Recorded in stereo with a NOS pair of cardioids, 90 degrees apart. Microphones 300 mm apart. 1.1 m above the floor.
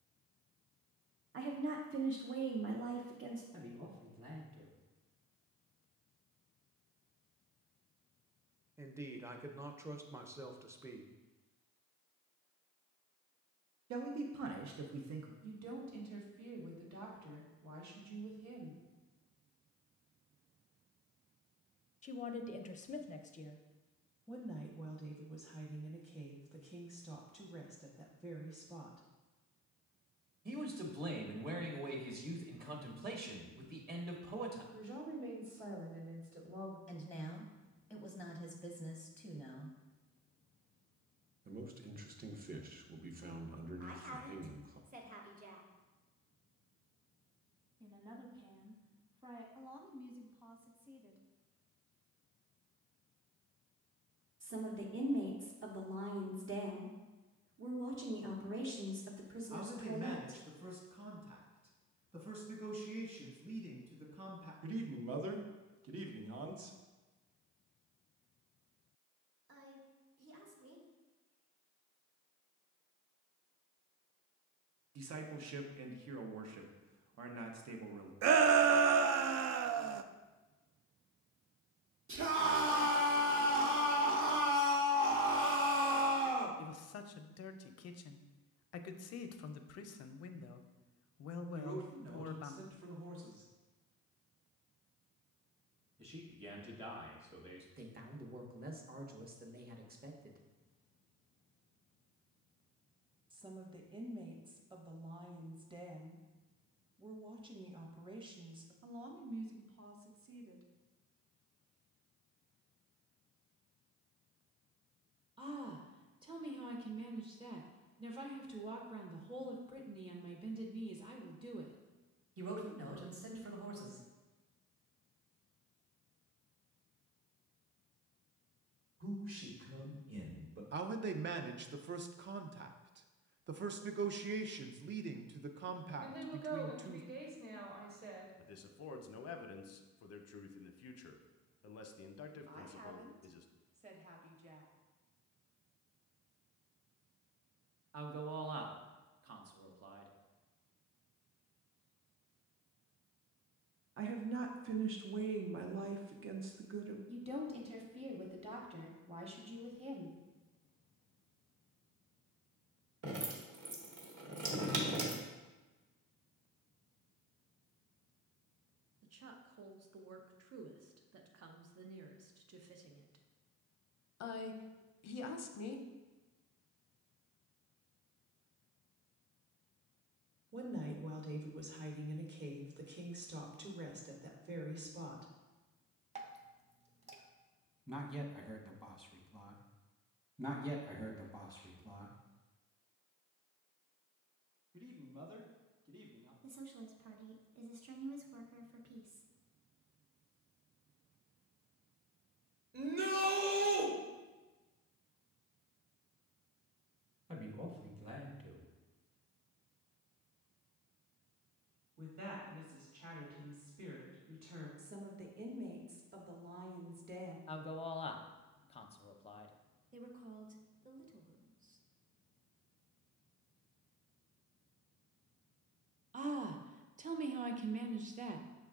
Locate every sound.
1.3 s a woman speaking: 40° right, 0.6 m
3.5 s a man speaking: 15° right, 1.1 m
8.8 s a man speaking: 10° right, 0.5 m
13.9 s a man speaking: 65° right, 0.6 m
15.4 s a woman speaking: 65° right, 1.3 m
22.0 s a woman speaking: 25° left, 0.5 m
24.3 s a woman speaking: straight ahead, 0.7 m
30.4 s a man speaking: 30° right, 1.2 m
34.7 s a woman speaking: 50° right, 1.1 m
36.9 s a woman speaking: 5° left, 0.7 m
41.5 s a man speaking: 30° right, 0.7 m
43.8 s a woman speaking: 30° right, 1.0 m
47.8 s a woman speaking: 15° right, 1.0 m
49.5 s a woman speaking: 5° right, 0.8 m
54.4 s a woman speaking: 45° right, 1.0 m
59.5 s a man speaking: 20° right, 1.4 m
64.6 s a man speaking: 50° right, 0.8 m
69.5 s a woman speaking: 55° right, 1.3 m
75.0 s a man speaking: 65° right, 0.8 m
78.2 s a shout: 60° right, 0.5 m
82.1 s a scream: 45° right, 1.0 m
86.6 s a man speaking: 60° left, 0.5 m
91.5 s a man speaking: 50° right, 1.0 m
96.0 s a man speaking: 20° right, 0.9 m
97.8 s a man speaking: 30° right, 0.9 m
103.3 s a woman speaking: 15° right, 0.9 m
108.8 s a woman speaking: 50° right, 0.9 m
115.4 s a woman speaking: 15° right, 0.7 m
122.4 s a man speaking: 50° right, 1.3 m
129.0 s a man speaking: 45° right, 1.2 m
130.7 s a man speaking: 40° right, 0.5 m
136.0 s a woman speaking: 30° right, 1.2 m
138.4 s a man speaking: 60° left, 0.6 m
142.5 s a woman speaking: 25° right, 1.0 m
147.9 s a man speaking: 60° right, 0.8 m
154.0 s a woman speaking: 45° right, 0.5 m
157.1 s a woman speaking: 20° right, 1.1 m
163.0 s dripping: 55° right, 1.2 m
169.0 s a woman speaking: 60° right, 0.7 m
174.2 s a woman speaking: 60° left, 0.6 m
180.5 s a woman speaking: 35° right, 1.1 m
186.2 s dripping: 25° right, 0.7 m
187.9 s a man speaking: straight ahead, 0.8 m
190.4 s a man speaking: 10° right, 0.9 m
194.7 s a man speaking: 15° right, 1.1 m
196.4 s a woman speaking: 60° right, 0.8 m
202.7 s a shout: 35° right, 1.1 m
207.3 s a man speaking: 20° right, 1.3 m
212.0 s a woman speaking: 70° right, 1.4 m
214.8 s a woman speaking: 35° right, 1.0 m
217.5 s a man speaking: 20° left, 0.5 m
219.9 s a woman speaking: 25° right, 0.8 m
226.1 s a woman speaking: 25° right, 0.6 m